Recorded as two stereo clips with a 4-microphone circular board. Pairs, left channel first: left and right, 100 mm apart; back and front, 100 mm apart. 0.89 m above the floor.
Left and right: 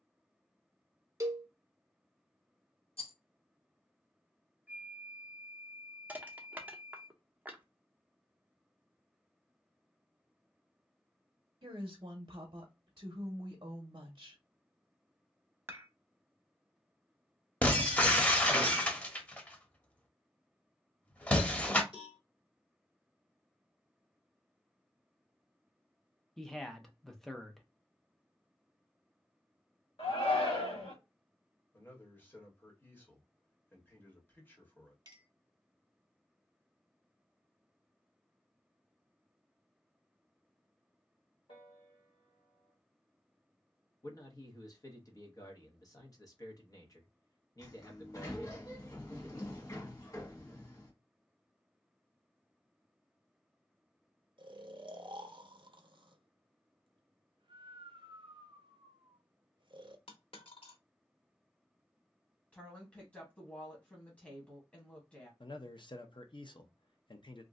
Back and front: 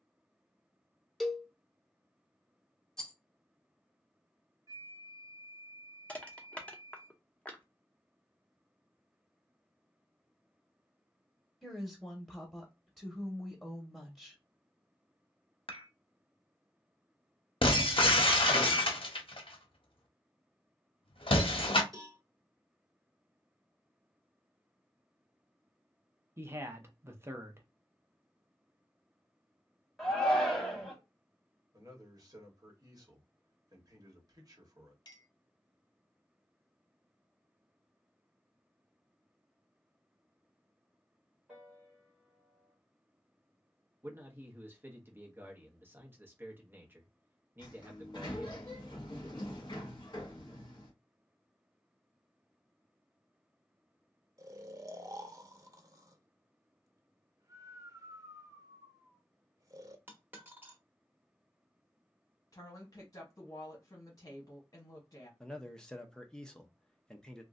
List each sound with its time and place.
1.2 s a cowbell: 90° right, 0.7 m
3.0 s a rattle: 95° left, 0.7 m
4.7 s a flute: 20° right, 0.8 m
6.1 s crushing: 130° right, 0.6 m
11.6 s a woman speaking: 95° right, 0.8 m
15.7 s dishes clattering: 155° right, 0.6 m
17.6 s breaking glass: 165° left, 0.7 m
21.9 s a cowbell: 55° left, 1.3 m
26.4 s a man speaking: 10° left, 0.6 m
30.0 s a shout: 95° left, 1.5 m
31.7 s a man speaking: 30° left, 1.2 m
35.0 s a clink: 135° right, 0.7 m
41.5 s a piano: 75° left, 1.7 m
44.0 s a man speaking: 60° left, 0.8 m
47.6 s a sliding door: 140° left, 1.1 m
54.4 s snoring: 55° right, 0.5 m
60.1 s a dropped coin: 70° left, 1.2 m
62.5 s a woman speaking: 155° left, 1.1 m
65.4 s a man speaking: 100° left, 0.5 m